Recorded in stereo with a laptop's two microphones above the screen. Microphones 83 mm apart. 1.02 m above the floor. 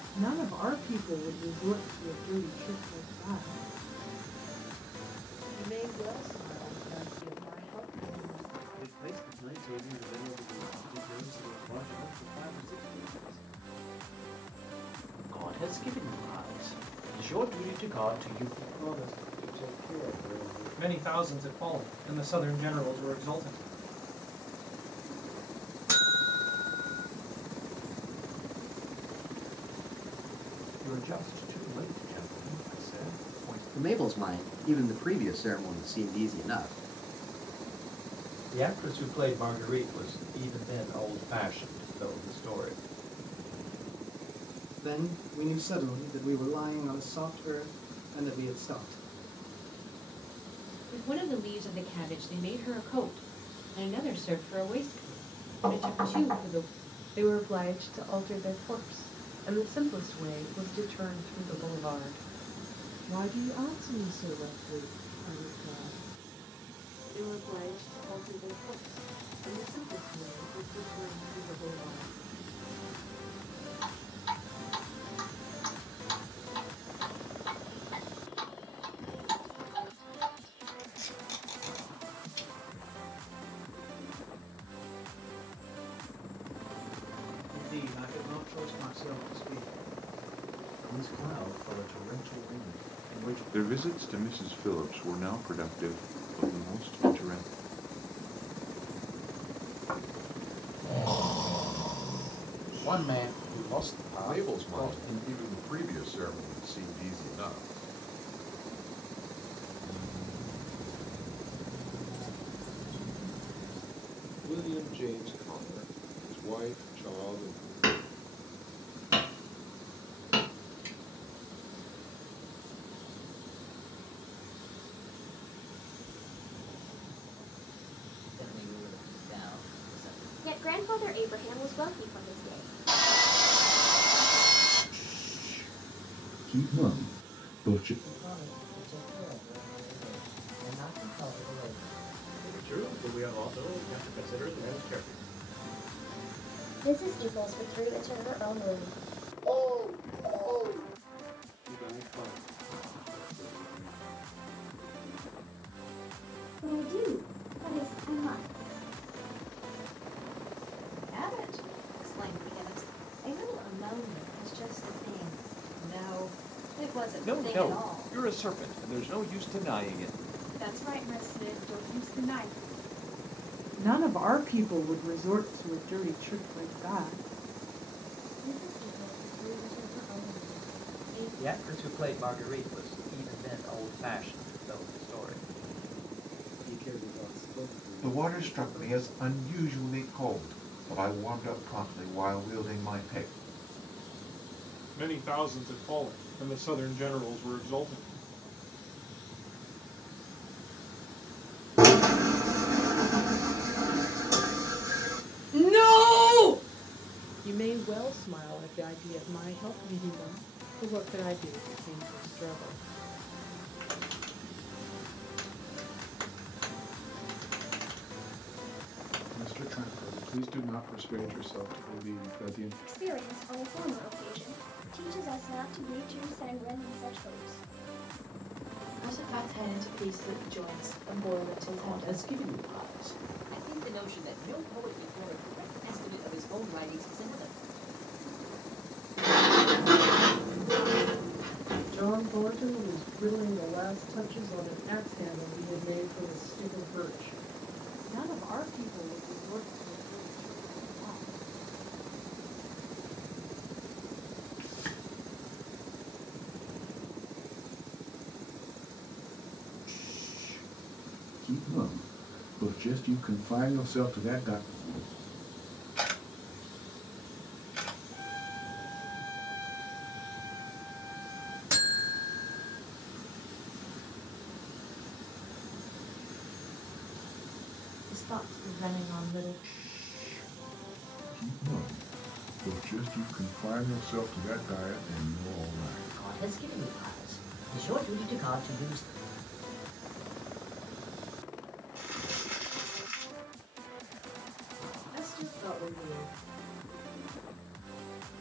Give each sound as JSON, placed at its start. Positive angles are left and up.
{"t": 0.1, "sound": "a woman speaking", "side_deg": -30, "distance_m": 1.1}
{"t": 5.5, "sound": "a woman speaking", "side_deg": 0, "distance_m": 1.0}
{"t": 8.8, "sound": "a man speaking", "side_deg": -65, "distance_m": 1.3}
{"t": 15.3, "sound": "a man speaking", "side_deg": -15, "distance_m": 0.6}
{"t": 18.6, "sound": "a man speaking", "side_deg": 30, "distance_m": 0.7}
{"t": 20.8, "sound": "a man speaking", "side_deg": -50, "distance_m": 1.4}
{"t": 25.9, "sound": "a buzzer", "side_deg": -30, "distance_m": 0.8}
{"t": 30.8, "sound": "a man speaking", "side_deg": -35, "distance_m": 1.1}
{"t": 33.8, "sound": "a man speaking", "side_deg": 0, "distance_m": 1.2}
{"t": 38.5, "sound": "a man speaking", "side_deg": -80, "distance_m": 1.5}
{"t": 44.8, "sound": "a man speaking", "side_deg": -80, "distance_m": 0.9}
{"t": 50.9, "sound": "a woman speaking", "side_deg": 10, "distance_m": 0.7}
{"t": 55.6, "sound": "knocking", "side_deg": -45, "distance_m": 1.0}
{"t": 57.2, "sound": "a woman speaking", "side_deg": -20, "distance_m": 0.7}
{"t": 63.1, "sound": "a woman speaking", "side_deg": -70, "distance_m": 0.5}
{"t": 67.1, "sound": "a woman speaking", "side_deg": -45, "distance_m": 1.1}
{"t": 73.8, "sound": "dripping", "side_deg": -70, "distance_m": 1.9}
{"t": 80.8, "sound": "tape being pulled", "side_deg": 40, "distance_m": 0.6}
{"t": 87.5, "sound": "a man speaking", "side_deg": -60, "distance_m": 1.3}
{"t": 90.8, "sound": "a man speaking", "side_deg": -45, "distance_m": 1.4}
{"t": 93.5, "sound": "a man speaking", "side_deg": -20, "distance_m": 0.5}
{"t": 96.4, "sound": "dishes clattering", "side_deg": -40, "distance_m": 1.1}
{"t": 99.9, "sound": "snoring", "side_deg": 30, "distance_m": 0.7}
{"t": 102.8, "sound": "a man speaking", "side_deg": 60, "distance_m": 0.5}
{"t": 104.2, "sound": "a man speaking", "side_deg": -10, "distance_m": 0.9}
{"t": 109.8, "sound": "keys jangling", "side_deg": -45, "distance_m": 0.8}
{"t": 114.5, "sound": "a man speaking", "side_deg": 5, "distance_m": 0.7}
{"t": 117.8, "sound": "hammering", "side_deg": -40, "distance_m": 1.6}
{"t": 120.8, "sound": "tapping", "side_deg": -30, "distance_m": 0.9}
{"t": 126.0, "sound": "chewing", "side_deg": -75, "distance_m": 0.8}
{"t": 128.4, "sound": "a man speaking", "side_deg": -65, "distance_m": 1.4}
{"t": 130.4, "sound": "a woman speaking", "side_deg": 40, "distance_m": 0.5}
{"t": 132.9, "sound": "sawing", "side_deg": -65, "distance_m": 1.8}
{"t": 134.9, "sound": "a man speaking", "side_deg": -70, "distance_m": 1.4}
{"t": 138.0, "sound": "a man speaking", "side_deg": -65, "distance_m": 1.5}
{"t": 142.3, "sound": "a man speaking", "side_deg": -45, "distance_m": 0.8}
{"t": 146.8, "sound": "a woman speaking", "side_deg": 50, "distance_m": 0.6}
{"t": 149.4, "sound": "a bird", "side_deg": -65, "distance_m": 1.7}
{"t": 151.7, "sound": "a man speaking", "side_deg": -40, "distance_m": 1.2}
{"t": 156.6, "sound": "a woman speaking", "side_deg": -20, "distance_m": 0.6}
{"t": 160.9, "sound": "a woman speaking", "side_deg": 5, "distance_m": 0.7}
{"t": 167.2, "sound": "a man speaking", "side_deg": 5, "distance_m": 0.7}
{"t": 170.6, "sound": "a woman speaking", "side_deg": 20, "distance_m": 0.9}
{"t": 173.8, "sound": "a woman speaking", "side_deg": -30, "distance_m": 0.6}
{"t": 178.4, "sound": "a woman speaking", "side_deg": -60, "distance_m": 1.4}
{"t": 181.4, "sound": "a man speaking", "side_deg": -15, "distance_m": 1.0}
{"t": 186.6, "sound": "a man speaking", "side_deg": -35, "distance_m": 1.3}
{"t": 188.0, "sound": "a man speaking", "side_deg": 0, "distance_m": 0.7}
{"t": 195.0, "sound": "a man speaking", "side_deg": 10, "distance_m": 1.0}
{"t": 201.8, "sound": "a drill", "side_deg": -40, "distance_m": 0.5}
{"t": 205.5, "sound": "a shout", "side_deg": -20, "distance_m": 0.8}
{"t": 207.4, "sound": "a woman speaking", "side_deg": 15, "distance_m": 0.5}
{"t": 213.8, "sound": "tapping", "side_deg": -65, "distance_m": 1.9}
{"t": 219.3, "sound": "a man speaking", "side_deg": -5, "distance_m": 0.9}
{"t": 222.8, "sound": "a woman speaking", "side_deg": -10, "distance_m": 0.6}
{"t": 229.0, "sound": "a woman speaking", "side_deg": -55, "distance_m": 1.3}
{"t": 231.8, "sound": "a man speaking", "side_deg": -70, "distance_m": 0.9}
{"t": 233.5, "sound": "a man speaking", "side_deg": -45, "distance_m": 0.6}
{"t": 239.2, "sound": "a sliding door", "side_deg": -40, "distance_m": 0.7}
{"t": 241.9, "sound": "a woman speaking", "side_deg": -75, "distance_m": 1.8}
{"t": 248.1, "sound": "a woman speaking", "side_deg": -55, "distance_m": 0.8}
{"t": 254.6, "sound": "a whoosh", "side_deg": 20, "distance_m": 0.8}
{"t": 259.9, "sound": "a man speaking", "side_deg": -40, "distance_m": 1.6}
{"t": 264.7, "sound": "a camera shutter", "side_deg": 10, "distance_m": 0.6}
{"t": 268.1, "sound": "a trumpet", "side_deg": -70, "distance_m": 1.4}
{"t": 271.7, "sound": "a buzzer", "side_deg": -30, "distance_m": 0.8}
{"t": 278.1, "sound": "a woman speaking", "side_deg": -70, "distance_m": 1.5}
{"t": 279.6, "sound": "a man speaking", "side_deg": -15, "distance_m": 1.1}
{"t": 286.2, "sound": "a man speaking", "side_deg": -65, "distance_m": 1.4}
{"t": 291.9, "sound": "crumpling", "side_deg": -25, "distance_m": 1.0}
{"t": 295.1, "sound": "a woman speaking", "side_deg": -70, "distance_m": 1.3}